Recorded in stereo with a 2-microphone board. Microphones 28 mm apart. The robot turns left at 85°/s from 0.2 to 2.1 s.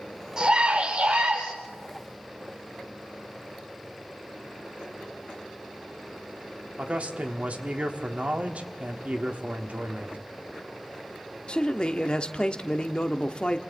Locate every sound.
0.4 s a scream: 25° right, 2.5 m; by 1.5 s 125° right, 2.5 m
6.8 s a man speaking: 55° right (ahead or behind), 1.8 m
11.5 s a man speaking: 35° left (ahead or behind), 1.2 m